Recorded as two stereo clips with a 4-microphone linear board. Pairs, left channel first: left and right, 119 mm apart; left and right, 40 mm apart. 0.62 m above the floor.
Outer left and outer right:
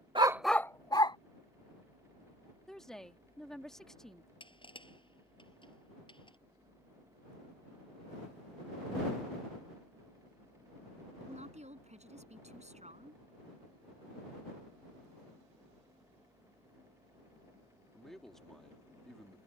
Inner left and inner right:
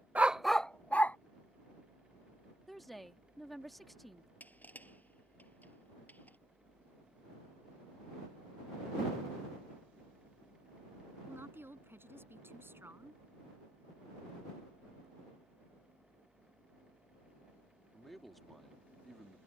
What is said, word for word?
Thursday, November sixteenth. Will not the old prejudice be too strong? For Mabel's mind, even the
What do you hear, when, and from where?
0.1 s a dog barking: 45° right (ahead or behind); by 1.2 s 40° left (ahead or behind)
2.7 s a woman speaking: 5° left (ahead or behind)
4.4 s crushing: 40° left (ahead or behind)
11.3 s a woman speaking: 65° right (ahead or behind)
17.9 s a man speaking: 5° left (ahead or behind)